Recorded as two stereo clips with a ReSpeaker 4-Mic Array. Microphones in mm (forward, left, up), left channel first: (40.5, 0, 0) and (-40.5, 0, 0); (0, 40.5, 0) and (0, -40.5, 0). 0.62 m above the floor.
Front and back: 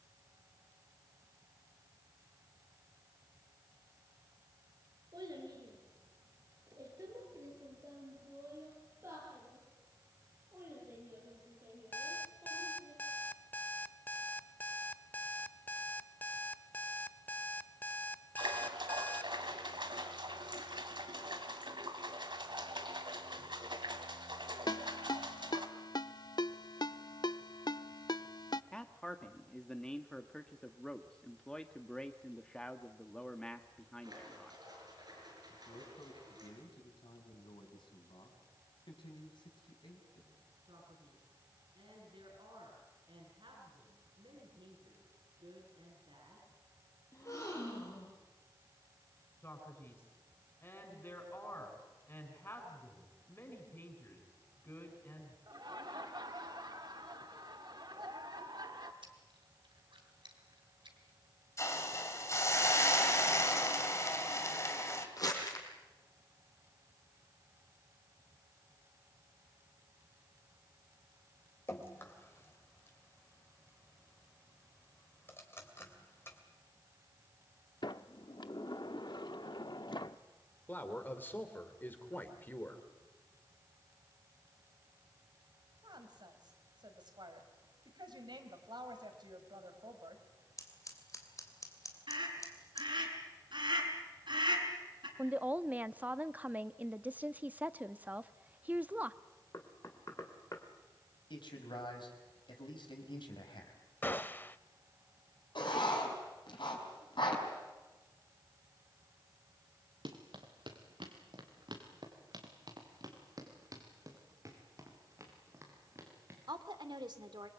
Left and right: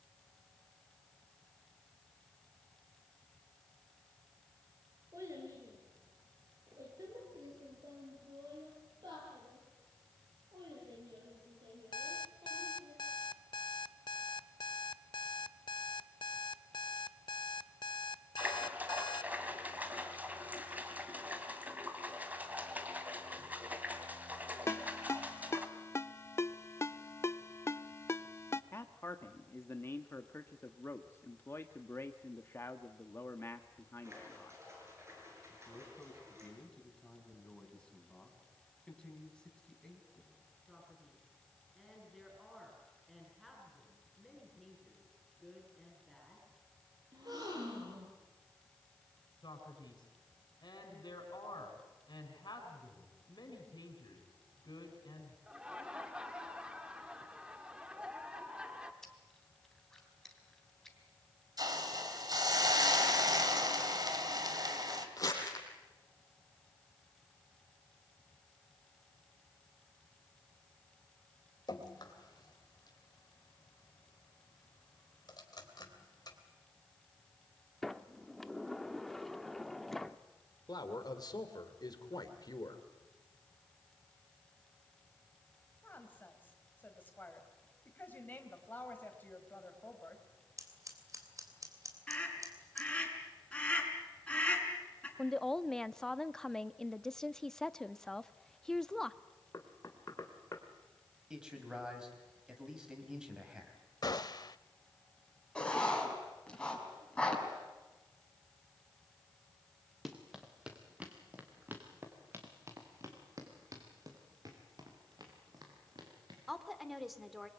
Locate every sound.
5.1 s a child speaking: 140° right, 8 m; by 12.9 s 110° right, 14.5 m
11.9 s an alarm clock: 70° left, 0.8 m
18.4 s a splash: 160° right, 2 m
24.7 s a ringtone: 35° left, 0.5 m
28.7 s a man speaking: 70° left, 1.1 m
34.0 s a splash: 145° right, 7 m
35.5 s a man speaking: 10° left, 5.5 m
40.7 s a man speaking: 175° right, 7.5 m
47.1 s a gasp: 50° right, 6 m
49.4 s a man speaking: 65° left, 6 m
55.5 s laughter: 165° right, 1.4 m
59.0 s chewing: 175° left, 3 m
61.6 s a hiss: 50° right, 2.5 m
65.2 s crumpling: 45° left, 4.5 m
71.7 s dripping: 60° left, 3 m
77.8 s a sliding door: 5° left, 0.8 m
80.7 s a man speaking: 65° left, 2.5 m
85.8 s a woman speaking: 160° left, 3.5 m
90.6 s scissors: 45° right, 3 m
92.1 s a scream: 170° left, 6.5 m
95.2 s a woman speaking: 165° left, 0.6 m
99.5 s knocking: 45° left, 2.5 m
101.3 s a man speaking: 10° right, 5 m
104.0 s a gunshot: 65° left, 0.6 m
105.5 s writing: 15° left, 5 m
110.0 s running footsteps: 175° right, 3.5 m; by 116.4 s 120° right, 7 m
116.5 s a woman speaking: 175° right, 1.8 m